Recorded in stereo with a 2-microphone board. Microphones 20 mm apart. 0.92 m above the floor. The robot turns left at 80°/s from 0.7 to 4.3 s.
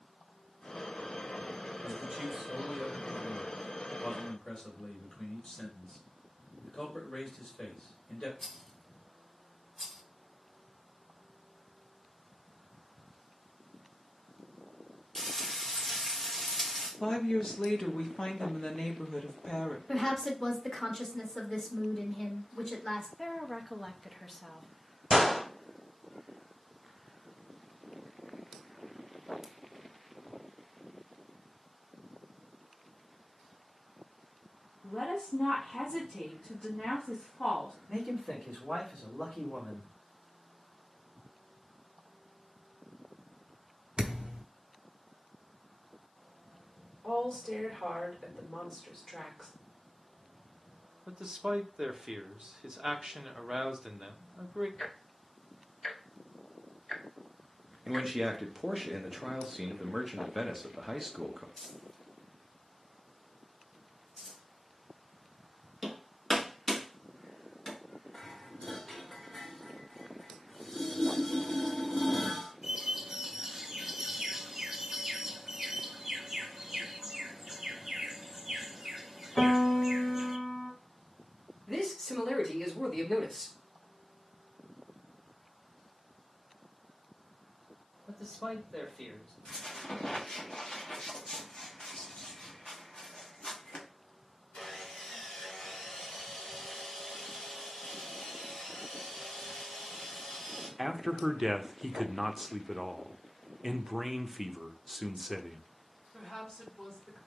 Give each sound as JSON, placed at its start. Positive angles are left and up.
{"t": 1.8, "sound": "a man speaking", "azimuth_deg": -30, "distance_m": 1.6}
{"t": 8.4, "sound": "a rattle", "side_deg": 15, "distance_m": 0.9}
{"t": 15.2, "sound": "frying", "side_deg": 25, "distance_m": 1.3}
{"t": 17.0, "sound": "a woman speaking", "side_deg": 45, "distance_m": 1.0}
{"t": 19.9, "sound": "a woman speaking", "side_deg": 30, "distance_m": 1.1}
{"t": 23.2, "sound": "a woman speaking", "side_deg": 10, "distance_m": 0.8}
{"t": 25.1, "sound": "a gunshot", "side_deg": 10, "distance_m": 2.5}
{"t": 29.4, "sound": "a ringtone", "side_deg": -15, "distance_m": 0.6}
{"t": 34.8, "sound": "a woman speaking", "side_deg": 45, "distance_m": 1.2}
{"t": 37.9, "sound": "a man speaking", "side_deg": 35, "distance_m": 2.5}
{"t": 44.0, "sound": "a thud", "side_deg": -55, "distance_m": 0.6}
{"t": 47.0, "sound": "a woman speaking", "side_deg": 25, "distance_m": 3.0}
{"t": 51.1, "sound": "a man speaking", "side_deg": -45, "distance_m": 0.7}
{"t": 54.8, "sound": "ticking", "side_deg": 35, "distance_m": 0.6}
{"t": 57.9, "sound": "a man speaking", "side_deg": -20, "distance_m": 0.6}
{"t": 61.6, "sound": "crumpling", "side_deg": 20, "distance_m": 2.5}
{"t": 65.8, "sound": "hammering", "side_deg": 10, "distance_m": 1.5}
{"t": 68.1, "sound": "dishes clattering", "side_deg": 35, "distance_m": 1.2}
{"t": 72.6, "sound": "a bird", "side_deg": -20, "distance_m": 0.5}
{"t": 79.4, "sound": "a piano", "side_deg": 45, "distance_m": 0.8}
{"t": 81.7, "sound": "a man speaking", "side_deg": 20, "distance_m": 1.6}
{"t": 88.1, "sound": "a man speaking", "side_deg": 25, "distance_m": 1.2}
{"t": 89.5, "sound": "a squeak", "side_deg": 60, "distance_m": 1.2}
{"t": 94.5, "sound": "sawing", "side_deg": 65, "distance_m": 2.5}
{"t": 100.8, "sound": "a man speaking", "side_deg": -20, "distance_m": 0.5}
{"t": 106.1, "sound": "a woman speaking", "side_deg": 55, "distance_m": 2.5}